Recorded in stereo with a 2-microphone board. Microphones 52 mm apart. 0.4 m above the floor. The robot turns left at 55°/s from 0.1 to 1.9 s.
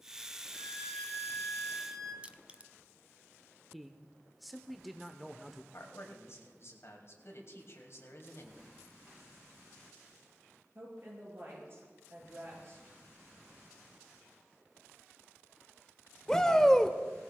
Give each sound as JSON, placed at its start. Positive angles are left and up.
{"t": 0.5, "sound": "a violin", "azimuth_deg": -40, "distance_m": 2.0}
{"t": 2.2, "sound": "crushing", "side_deg": -25, "distance_m": 0.7}
{"t": 3.7, "sound": "a man speaking", "side_deg": 0, "distance_m": 0.8}
{"t": 5.7, "sound": "a man speaking", "side_deg": 55, "distance_m": 3.0}
{"t": 10.8, "sound": "a woman speaking", "side_deg": -50, "distance_m": 9.5}
{"t": 16.3, "sound": "a shout", "side_deg": 10, "distance_m": 1.0}